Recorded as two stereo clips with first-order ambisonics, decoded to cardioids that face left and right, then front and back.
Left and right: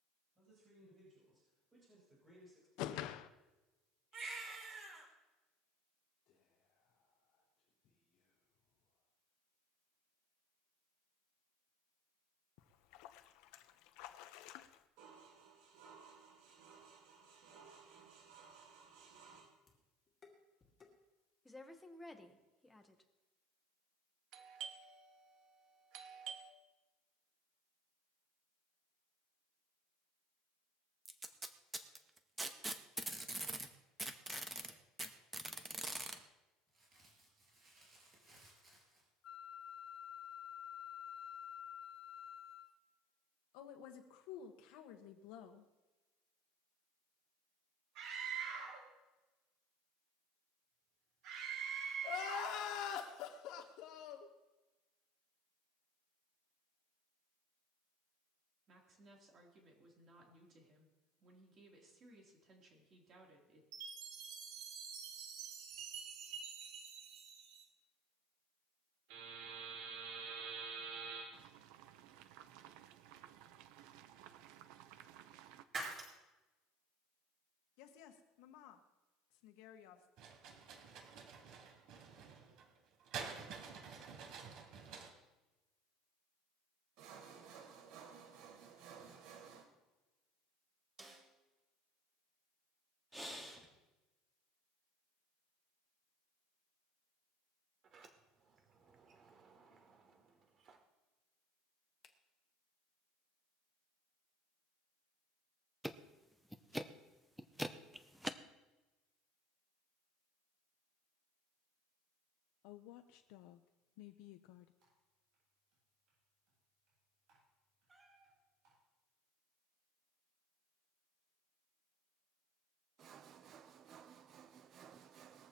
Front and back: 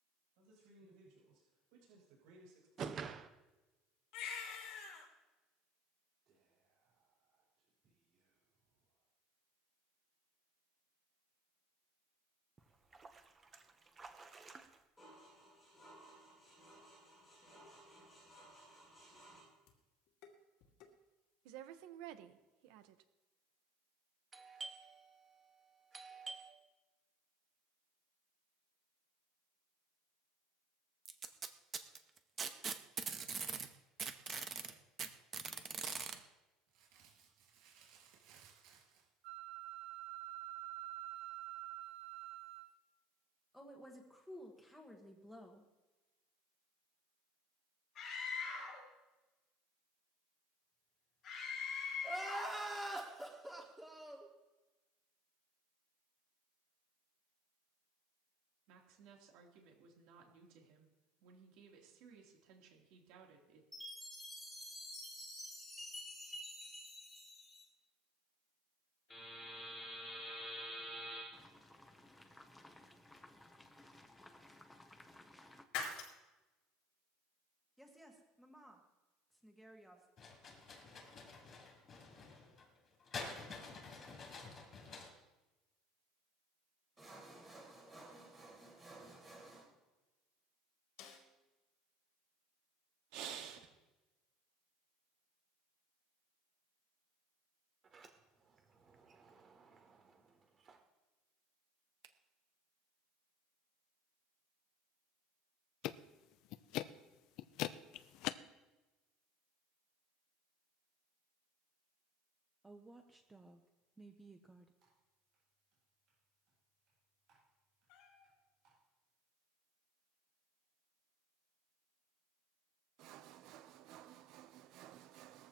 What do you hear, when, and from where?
0.4 s a man speaking: 160° right, 8.5 m; by 2.7 s straight behind, 6 m
2.8 s a whoosh: 120° left, 0.8 m
4.1 s a baby crying: 30° right, 3 m
6.2 s whispering: 125° left, 4.5 m
12.6 s a splash: 105° left, 1.0 m
15.0 s dishes clattering: 85° right, 9 m
19.7 s dishes clattering: 15° left, 2 m
21.4 s a woman speaking: 175° left, 1.2 m
24.3 s a doorbell: 110° right, 1.2 m
31.1 s tape being pulled: 155° right, 0.8 m
36.7 s a crack: 155° right, 5 m
39.2 s a flute: 145° left, 0.7 m
43.5 s a woman speaking: 85° left, 1.5 m
48.0 s a scream: 60° right, 6.5 m
52.0 s crying: 95° left, 1.7 m
58.7 s a woman speaking: 155° right, 3.5 m
63.7 s a chime: 85° right, 3.5 m
69.1 s a buzzer: 85° right, 9 m
71.3 s boiling: 85° right, 0.8 m
75.7 s breaking glass: 20° right, 6 m
77.8 s a woman speaking: 90° left, 1.8 m
80.2 s a rattle: 60° right, 2.5 m
87.0 s sawing: 100° right, 2.5 m
91.0 s a snare drum: 20° right, 2.5 m
93.1 s breathing: 175° right, 1.6 m
97.8 s a sliding door: 125° right, 1.4 m
102.0 s a finger snap: 160° left, 1.0 m
105.8 s ticking: 5° right, 0.6 m
112.6 s a woman speaking: 100° left, 0.8 m
114.8 s typing on a keyboard: 130° right, 9.5 m
117.9 s a cat meowing: 15° right, 5.5 m
123.0 s sawing: 145° right, 0.7 m